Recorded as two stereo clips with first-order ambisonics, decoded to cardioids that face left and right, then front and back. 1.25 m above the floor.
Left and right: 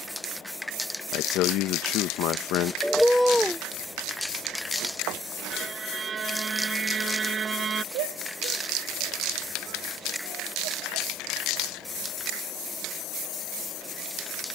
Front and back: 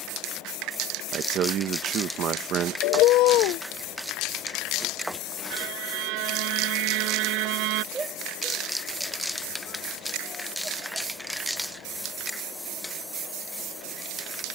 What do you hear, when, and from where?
1.1 s a man speaking: 130° left
2.8 s a bird: straight ahead
5.5 s a violin: 160° right
7.9 s a shout: 105° right